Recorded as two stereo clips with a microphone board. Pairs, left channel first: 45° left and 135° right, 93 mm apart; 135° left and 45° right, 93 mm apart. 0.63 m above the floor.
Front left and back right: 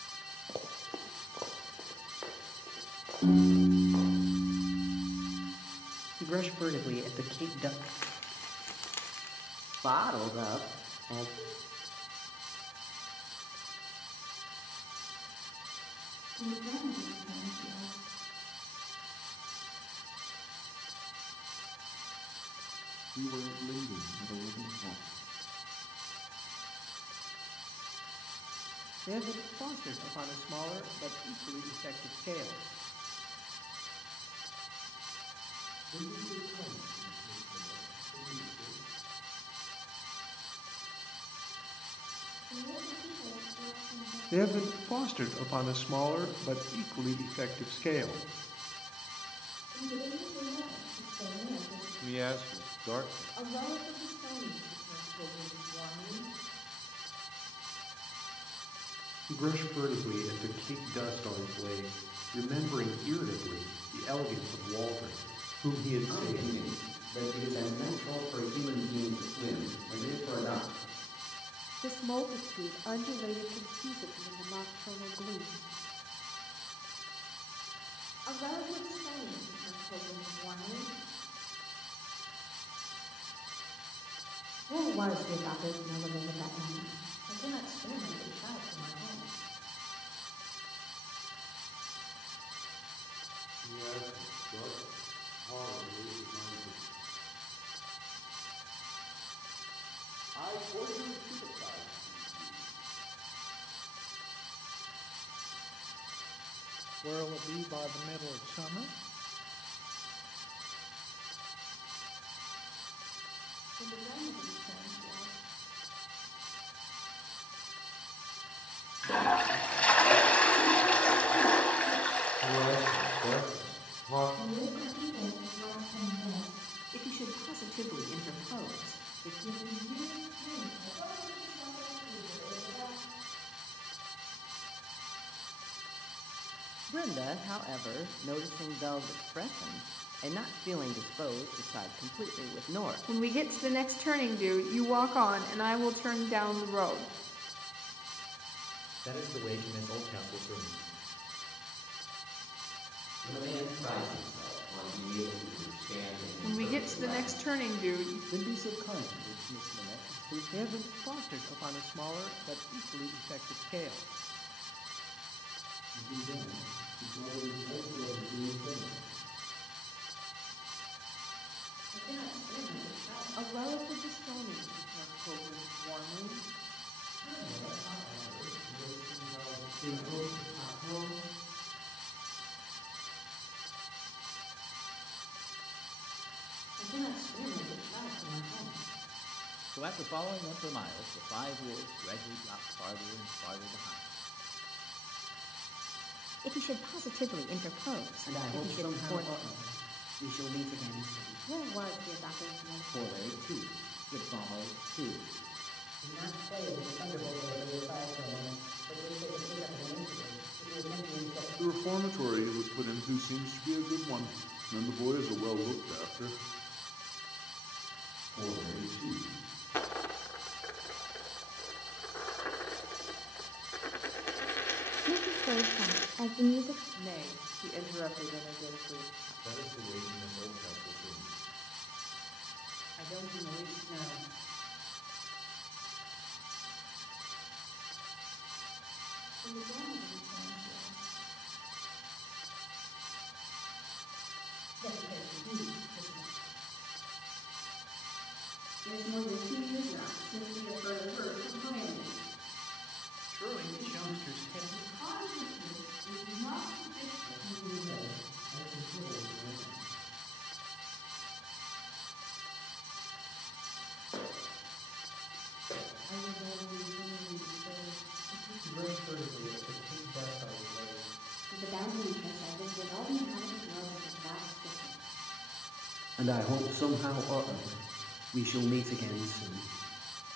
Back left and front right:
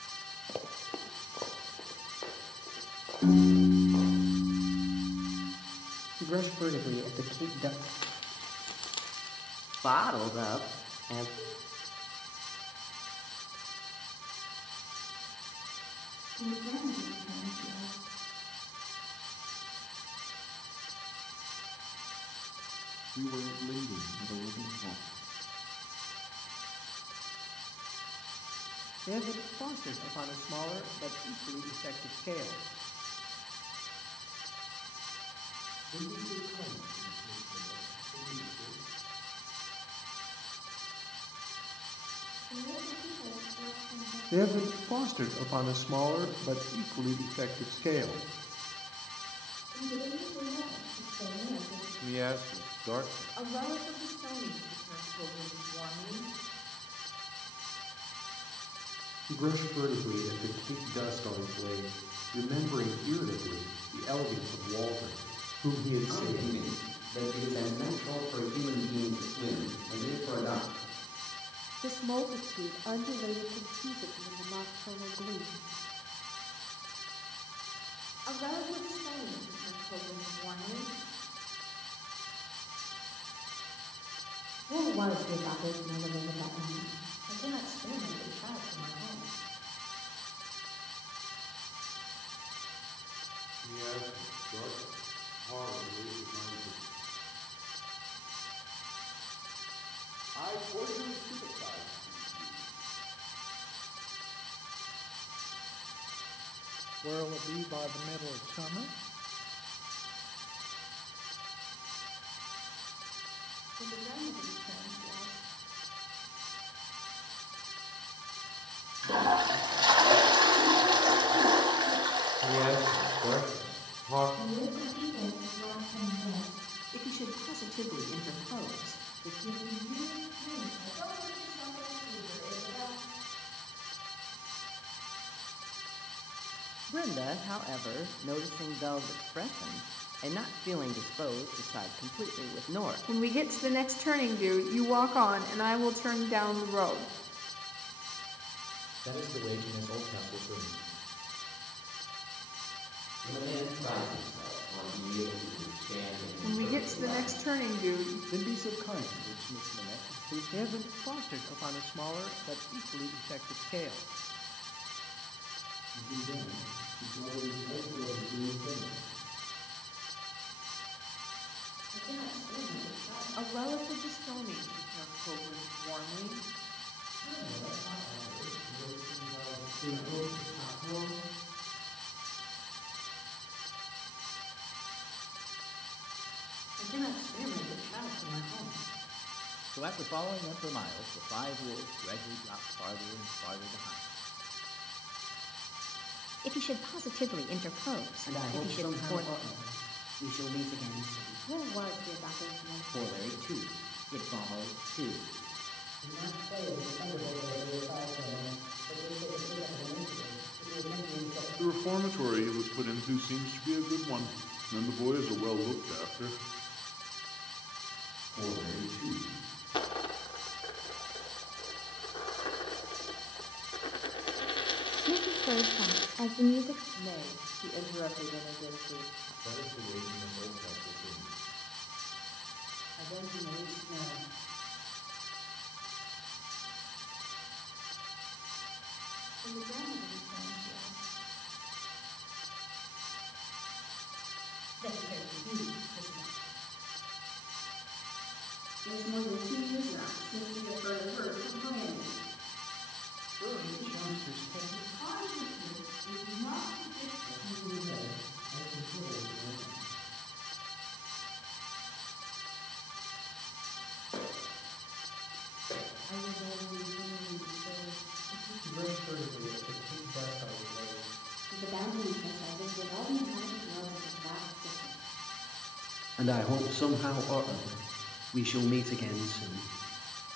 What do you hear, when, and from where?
0.5 s running footsteps: 115° right, 0.8 m; by 4.1 s 145° left, 4.5 m
3.2 s a piano: 110° right, 3 m
6.2 s a man speaking: 55° right, 0.8 m
7.8 s crumpling: 110° left, 0.8 m
9.8 s a woman speaking: 150° right, 0.7 m
11.4 s a cowbell: 135° left, 6.5 m
16.4 s a woman speaking: 150° left, 6 m
23.1 s a man speaking: 100° left, 0.8 m
29.1 s a man speaking: straight behind, 0.9 m
35.9 s a man speaking: 55° left, 2.5 m
42.5 s a woman speaking: 115° right, 2 m
44.3 s a man speaking: 30° right, 0.9 m
49.7 s a woman speaking: 175° left, 2.5 m
52.0 s a man speaking: 65° right, 0.6 m
53.4 s a woman speaking: 45° left, 2 m
59.3 s a man speaking: 65° right, 1.5 m
66.1 s a man speaking: 90° left, 3.5 m
71.8 s a woman speaking: 20° right, 0.9 m
78.3 s a woman speaking: 85° left, 2.5 m
84.7 s a woman speaking: 70° right, 2.5 m
87.3 s a man speaking: 5° left, 2.5 m
93.6 s a man speaking: 70° left, 1.7 m
100.3 s a man speaking: 105° right, 1.6 m
107.0 s a man speaking: 45° right, 0.5 m
113.8 s a woman speaking: 10° left, 2 m
119.0 s a toilet flushing: 30° right, 0.7 m
122.4 s a man speaking: 55° left, 1.9 m
124.4 s a woman speaking: 160° left, 6.5 m
126.9 s a woman speaking: 100° left, 1.7 m
129.4 s a woman speaking: 90° left, 6.5 m
130.8 s a woman speaking: 140° right, 5 m
136.9 s a woman speaking: 90° right, 0.5 m
143.1 s a woman speaking: 85° right, 0.7 m
149.1 s a man speaking: 20° right, 1.6 m
153.2 s a man speaking: 140° left, 6 m
156.4 s a woman speaking: 45° right, 1.0 m
158.3 s a man speaking: 125° right, 1.1 m
160.5 s a man speaking: 175° right, 0.6 m
165.9 s a man speaking: 120° left, 5.5 m
171.9 s a man speaking: 135° left, 3 m
173.4 s a woman speaking: 135° right, 1.3 m
177.2 s a woman speaking: 130° left, 6 m
179.8 s a man speaking: 135° left, 6 m
186.8 s a man speaking: 65° left, 2.5 m
189.8 s a man speaking: 105° left, 0.5 m
196.4 s a woman speaking: 155° right, 0.5 m
198.3 s a man speaking: straight behind, 1.2 m
201.5 s a woman speaking: 110° left, 1.0 m
202.9 s a man speaking: 30° left, 0.9 m
206.0 s a man speaking: 50° right, 3 m
211.6 s a man speaking: 105° right, 0.9 m
218.3 s a man speaking: 170° right, 4.5 m
219.7 s a dropped coin: 110° left, 0.7 m
225.1 s a woman speaking: 165° right, 0.6 m
227.0 s a woman speaking: 150° left, 0.9 m
229.4 s a man speaking: 105° left, 2 m
233.0 s a man speaking: 30° right, 2 m
239.4 s a woman speaking: 130° right, 2.5 m
244.8 s a woman speaking: 35° left, 2.5 m
248.8 s a woman speaking: 90° left, 6.5 m
253.3 s a man speaking: 45° right, 2.5 m
254.7 s a woman speaking: 155° left, 6 m
257.2 s a man speaking: 110° left, 5.5 m
264.1 s footsteps: 100° left, 5.5 m; by 265.8 s 95° left, 6.5 m
266.1 s a woman speaking: 175° left, 3 m
268.6 s a man speaking: 90° right, 2.5 m
271.5 s a woman speaking: 70° right, 1.7 m
276.2 s a man speaking: 155° right, 1.1 m